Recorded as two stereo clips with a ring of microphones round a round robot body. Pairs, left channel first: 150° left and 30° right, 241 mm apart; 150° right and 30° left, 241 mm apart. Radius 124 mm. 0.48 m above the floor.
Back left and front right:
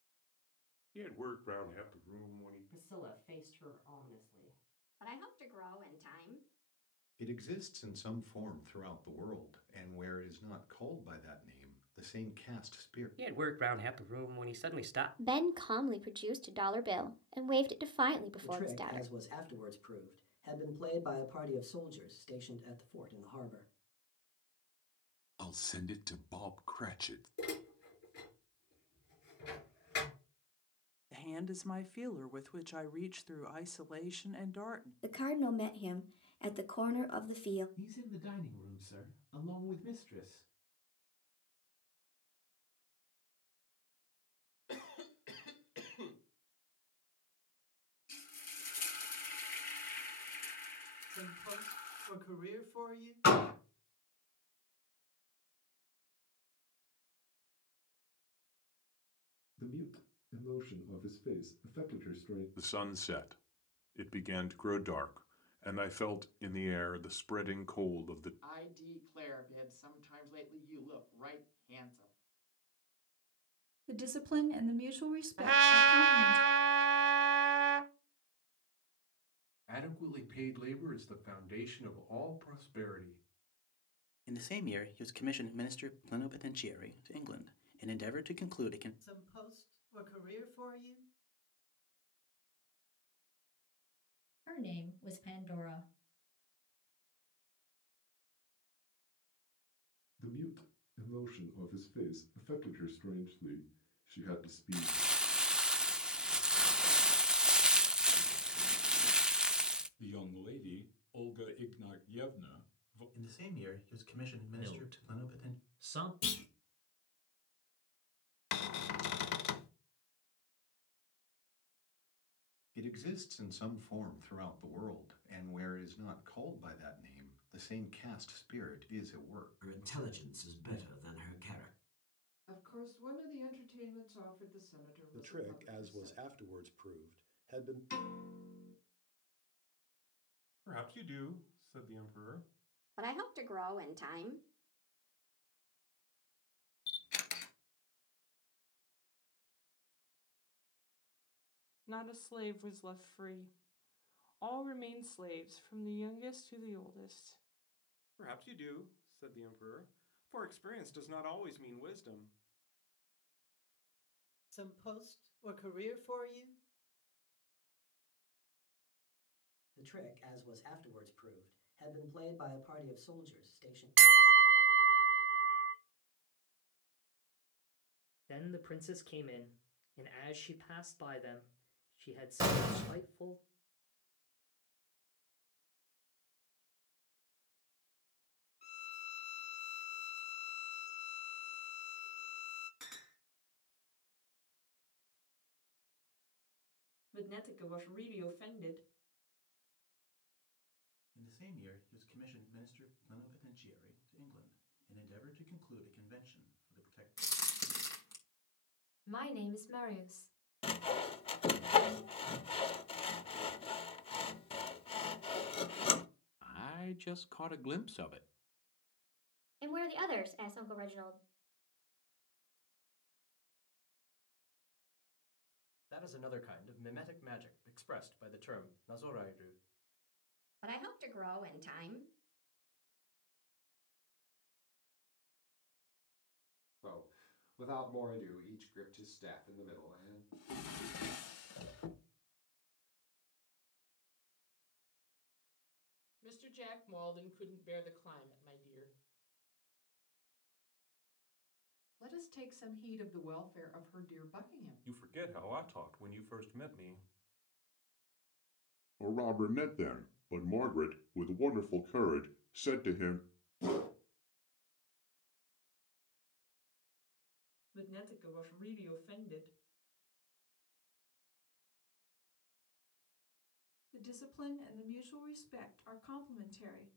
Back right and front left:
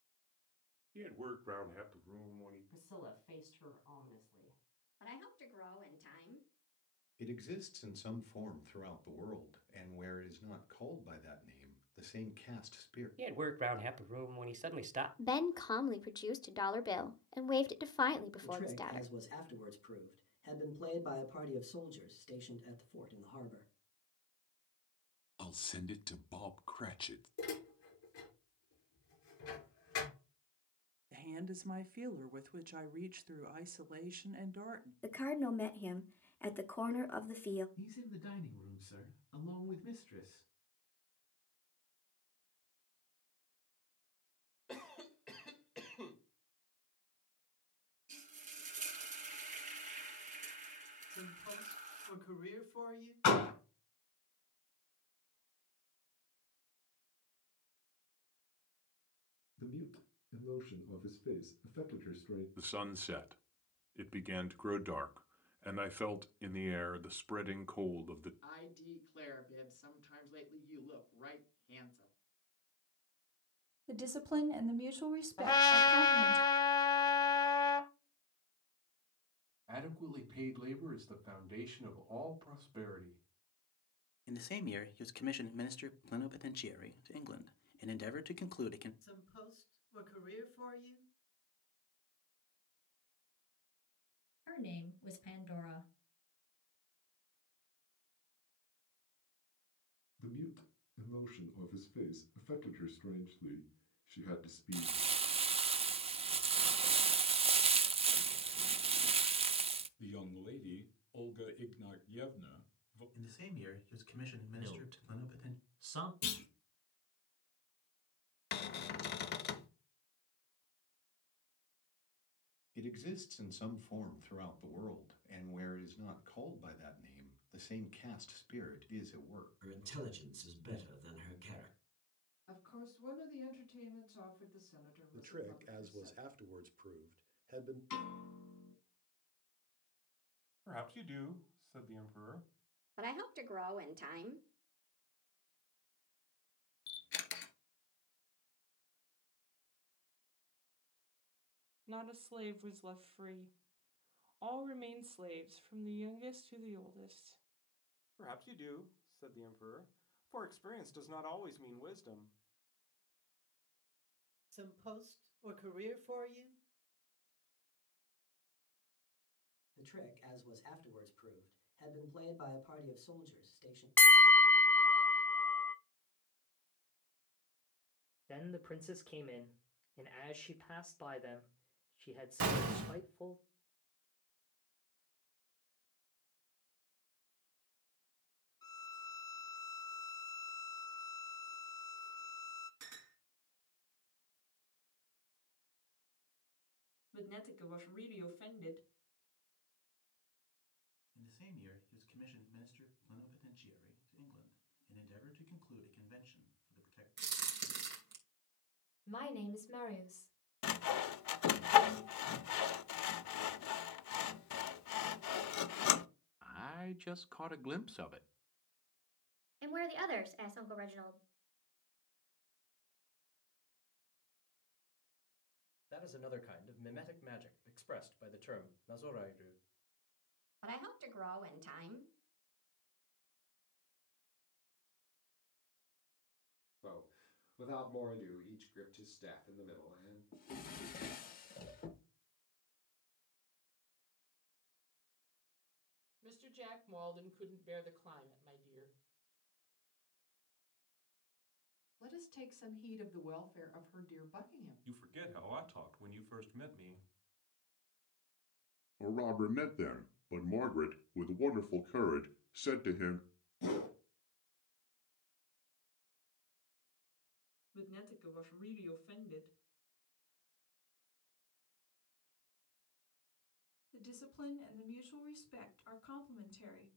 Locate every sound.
0.9 s a man speaking: 60° left, 1.3 m; by 2.6 s 130° left, 2 m
2.7 s a woman speaking: 155° right, 3.5 m
5.0 s a woman speaking: 175° left, 4.5 m
7.2 s a man speaking: 170° left, 1.7 m
13.2 s a man speaking: 15° right, 1.0 m
15.2 s a woman speaking: 85° right, 0.8 m
18.4 s a man speaking: 170° left, 3.5 m
25.4 s a man speaking: 170° right, 0.8 m
27.4 s dishes clattering: straight behind, 6 m
31.1 s a woman speaking: 60° left, 0.8 m
35.0 s a woman speaking: 145° left, 1.3 m
37.8 s a man speaking: 155° right, 6.5 m
44.7 s a cough: 120° left, 2.0 m
48.1 s frying: 90° left, 2.5 m
51.1 s a man speaking: 175° left, 5.5 m
53.2 s a door slam: 160° right, 3.5 m
59.6 s a man speaking: 150° right, 5 m
62.6 s a man speaking: 95° left, 0.8 m
68.4 s a woman speaking: 165° left, 4 m
73.9 s a woman speaking: 25° right, 1.2 m
75.4 s a trumpet: 75° right, 0.6 m
79.7 s a man speaking: 100° left, 3 m
84.3 s a man speaking: 175° right, 0.9 m
89.0 s a man speaking: 175° left, 5.5 m
94.5 s a woman speaking: 145° right, 3.5 m
100.2 s a man speaking: 160° right, 6 m
104.7 s crumpling: 50° left, 0.6 m
110.0 s a man speaking: 170° left, 2 m
113.1 s a man speaking: straight behind, 6 m
114.5 s a man speaking: 10° left, 2 m
116.2 s a clunk: 170° right, 5 m
118.5 s a cupboard door: 160° left, 0.9 m
122.8 s a man speaking: 155° left, 3 m
129.6 s a man speaking: 70° left, 4 m
132.5 s a woman speaking: 175° right, 4 m
135.1 s a man speaking: 5° left, 1.2 m
137.9 s a piano: 155° right, 4 m
140.7 s a man speaking: 120° left, 3 m
143.0 s a woman speaking: 35° left, 1.4 m
146.9 s a camera shutter: 165° left, 1.7 m
151.9 s a woman speaking: 85° left, 1.1 m
158.2 s a man speaking: 140° left, 1.2 m
164.5 s a man speaking: 90° left, 2 m
169.8 s a man speaking: 175° right, 5 m
174.0 s a bell: 70° right, 0.6 m
178.3 s a man speaking: 125° left, 1.1 m
182.4 s an explosion: 45° left, 2.5 m
188.6 s a violin: 155° left, 0.9 m
192.8 s a clink: 60° left, 3 m
197.1 s a woman speaking: 160° right, 4.5 m
201.2 s a man speaking: 160° right, 5 m
207.2 s a crack: 75° left, 3 m
209.1 s a woman speaking: 150° left, 2.5 m
210.6 s sawing: 140° right, 0.6 m
216.4 s a man speaking: 115° left, 0.8 m
219.6 s a woman speaking: 35° left, 1.8 m
225.9 s a man speaking: 160° left, 2 m
230.6 s a woman speaking: 20° left, 2.5 m
236.8 s a man speaking: 165° left, 3 m
240.3 s a drawer: 160° left, 0.9 m
246.2 s a woman speaking: 90° left, 2.5 m
252.0 s a woman speaking: 175° right, 4.5 m
254.8 s a man speaking: 50° left, 2.0 m
259.0 s a man speaking: 165° right, 0.8 m
263.6 s a whoosh: 155° right, 6.5 m
267.7 s a woman speaking: 165° right, 5.5 m
273.9 s a woman speaking: 175° right, 5.5 m